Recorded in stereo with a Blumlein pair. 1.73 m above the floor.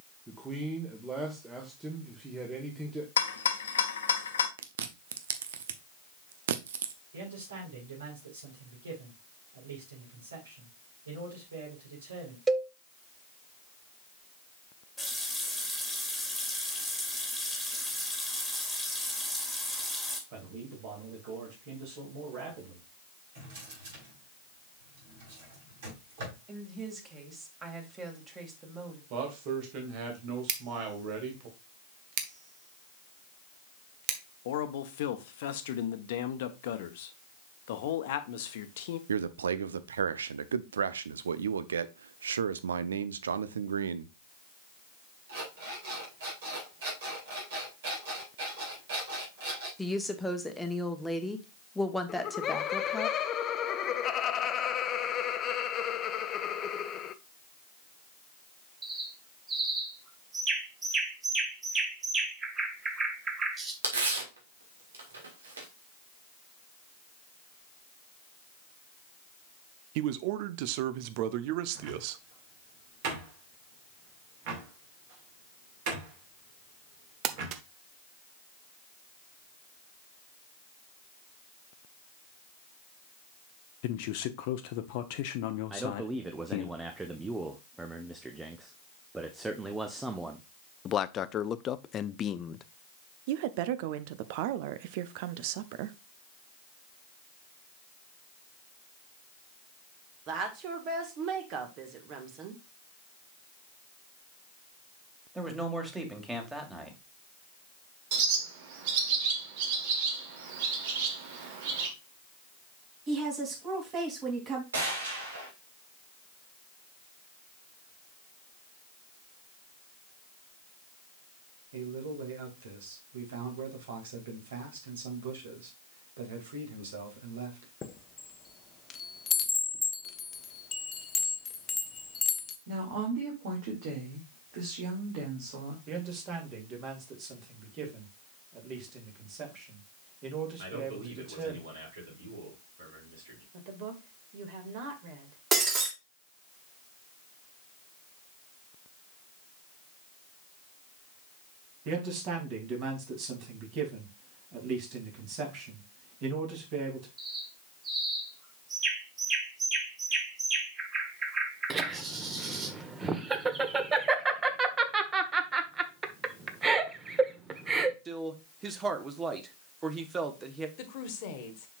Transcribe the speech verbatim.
The queen at last asked him if he had anything to... The understanding demands that something be given, at least in the conception, in order to be able to determine... Finally, the bottom of the gorge began to slope more rapidly. In his case, I had failed to trace the motive. But Thurston had no smile ready. Horrible filth festered in the dammed-up gutters. The whole atmosphere teemed. You're the plague of the parish, and a good thrashing is what you will get, sure as my name's Jonathan Green. Do you suppose that any old lady will want that tobacco pipe? He was ordered to serve his brother Eurystheus. Didn't you sit close to the partition on your I side? I don't believe it was anyone after the mule, murmured Mister Jenks. But it certainly was someone. The Black Doctor looked up and beamed. You had better go into the parlor if you've come to supper. That's your best makeup, is it, Remsen? There was no more sleep in camp that night. He has a squirrel face when you come... A little way up this, we found where the fox had been fast in some bushes, but had freed himself and left. Now on the appointed day, this young damsel... The understanding demands that something be given, at least in the conception, in order to I be able to determine... I don't believe it was anyone after the mule, murmured Mister J. But the book you have not read. The understanding demands that something be given, at least in the conception, in order to be able to... Still, his heart was light, for he felt that he had... The Crusades.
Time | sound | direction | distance
0.3 | a man speaking | 10° right | 1.5 m
3.2 | a rattle | 70° left | 1.1 m
4.6 | chewing | 60° right | 0.7 m
7.1 | a man speaking | 70° right | 5 m
12.5 | a cowbell | 15° right | 0.6 m
15.0 | a running tap | straight ahead | 2.5 m
20.3 | a man speaking | 45° right | 3 m
23.4 | a drawer | 55° right | 4.5 m
26.5 | a woman speaking | 20° right | 2.5 m
29.1 | a man speaking | 45° right | 2.5 m
30.5 | scissors | 45° right | 1.3 m
34.5 | a man speaking | 55° left | 1.0 m
39.1 | a man speaking | 70° right | 0.6 m
45.3 | an alarm clock | 55° right | 3.5 m
49.8 | a woman speaking | 5° left | 1.3 m
52.1 | laughter | 30° left | 0.8 m
58.8 | a bird | 20° right | 1.5 m
63.8 | tearing paper | 70° right | 2 m
70.0 | a man speaking | 45° right | 0.7 m
71.8 | a cupboard door | 45° right | 2 m
77.2 | crumpling | 35° right | 0.8 m
83.8 | a man speaking | 50° left | 0.7 m
85.7 | a man speaking | 10° right | 0.8 m
90.8 | a man speaking | 25° left | 0.6 m
93.3 | a woman speaking | 50° right | 0.6 m
100.3 | a woman speaking | 35° right | 1.7 m
105.3 | a man speaking | 10° right | 2 m
108.1 | a bird | 50° right | 1.6 m
113.1 | a woman speaking | 30° right | 3 m
114.7 | a gunshot | 70° right | 3 m
121.7 | a man speaking | 60° right | 2.5 m
127.8 | a chime | 20° left | 1.0 m
132.7 | a woman speaking | 50° right | 2.5 m
135.9 | a man speaking | 35° right | 2.5 m
140.6 | a man speaking | 65° right | 4.5 m
143.5 | a woman speaking | 45° right | 2 m
145.5 | breaking glass | 20° right | 3 m
151.8 | a man speaking | 40° right | 3 m
157.2 | a bird | 25° right | 4 m
161.7 | laughter | 20° right | 1.4 m
168.1 | a man speaking | 20° right | 1.3 m
170.8 | a woman speaking | 50° left | 1.5 m